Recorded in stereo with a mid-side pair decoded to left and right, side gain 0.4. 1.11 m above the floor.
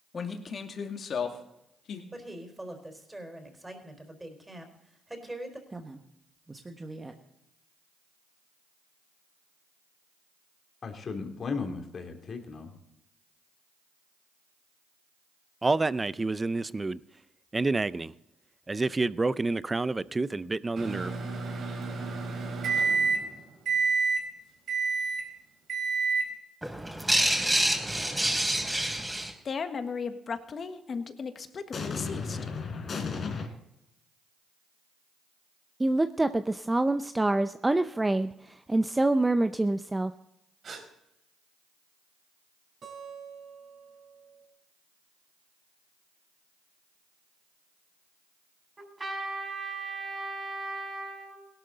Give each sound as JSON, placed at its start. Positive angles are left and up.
{"t": 0.1, "sound": "a man speaking", "azimuth_deg": 40, "distance_m": 2.5}
{"t": 2.1, "sound": "a woman speaking", "azimuth_deg": -10, "distance_m": 4.5}
{"t": 5.7, "sound": "a woman speaking", "azimuth_deg": -20, "distance_m": 1.3}
{"t": 10.8, "sound": "a man speaking", "azimuth_deg": 50, "distance_m": 3.0}
{"t": 15.6, "sound": "a man speaking", "azimuth_deg": -20, "distance_m": 0.5}
{"t": 20.8, "sound": "a microwave", "azimuth_deg": -65, "distance_m": 4.5}
{"t": 26.6, "sound": "a bird", "azimuth_deg": -10, "distance_m": 3.5}
{"t": 29.4, "sound": "a woman speaking", "azimuth_deg": 50, "distance_m": 1.5}
{"t": 31.7, "sound": "an explosion", "azimuth_deg": 55, "distance_m": 2.5}
{"t": 35.8, "sound": "a woman speaking", "azimuth_deg": -10, "distance_m": 0.6}
{"t": 40.6, "sound": "a gasp", "azimuth_deg": -50, "distance_m": 4.0}
{"t": 42.8, "sound": "a guitar", "azimuth_deg": -55, "distance_m": 5.5}
{"t": 48.8, "sound": "a trumpet", "azimuth_deg": -25, "distance_m": 5.5}